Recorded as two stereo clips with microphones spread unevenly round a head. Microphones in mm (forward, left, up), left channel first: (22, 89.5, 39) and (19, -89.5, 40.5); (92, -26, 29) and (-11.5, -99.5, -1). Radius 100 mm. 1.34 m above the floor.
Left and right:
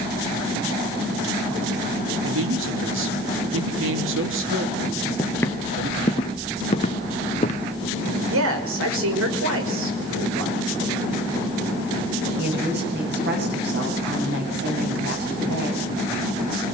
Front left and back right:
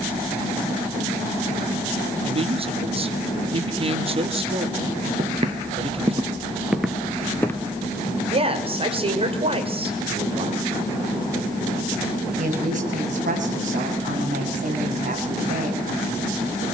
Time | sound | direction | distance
2.2 | a man speaking | 105° right | 3.5 m
5.2 | footsteps | 165° left | 1.7 m
8.3 | a man speaking | 100° right | 6 m
12.4 | a woman speaking | 130° right | 10 m